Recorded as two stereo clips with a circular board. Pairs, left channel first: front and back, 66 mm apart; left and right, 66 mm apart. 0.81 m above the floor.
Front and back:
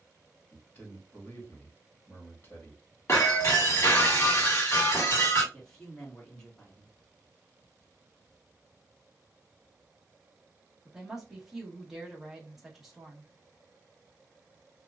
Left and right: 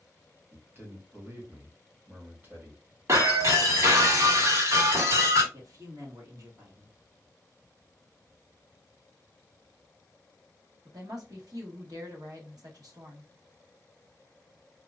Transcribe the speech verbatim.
Didn't believe me, murmured Teddy. That few men were injured by them. But they must be few who dare to ride in such a storm.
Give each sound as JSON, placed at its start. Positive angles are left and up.
{"t": 0.5, "sound": "a man speaking", "azimuth_deg": -40, "distance_m": 1.5}
{"t": 3.1, "sound": "breaking glass", "azimuth_deg": -50, "distance_m": 1.7}
{"t": 5.5, "sound": "a man speaking", "azimuth_deg": -75, "distance_m": 1.7}
{"t": 10.8, "sound": "a woman speaking", "azimuth_deg": -95, "distance_m": 1.3}